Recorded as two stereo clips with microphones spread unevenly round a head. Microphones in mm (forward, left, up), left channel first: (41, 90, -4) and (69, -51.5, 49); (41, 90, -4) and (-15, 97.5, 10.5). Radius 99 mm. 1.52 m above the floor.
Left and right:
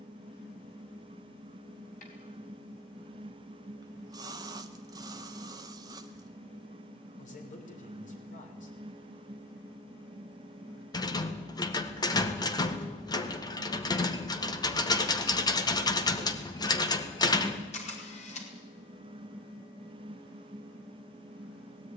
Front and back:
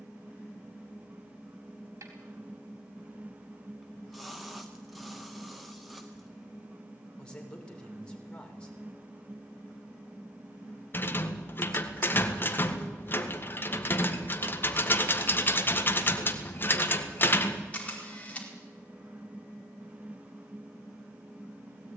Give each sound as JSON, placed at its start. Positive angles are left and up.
{"t": 2.0, "sound": "a snare drum", "azimuth_deg": 160, "distance_m": 4.0}
{"t": 3.8, "sound": "a splash", "azimuth_deg": -115, "distance_m": 0.7}
{"t": 7.2, "sound": "a man speaking", "azimuth_deg": 65, "distance_m": 5.5}
{"t": 10.9, "sound": "a rattle", "azimuth_deg": 40, "distance_m": 1.8}
{"t": 17.7, "sound": "a camera shutter", "azimuth_deg": 60, "distance_m": 4.5}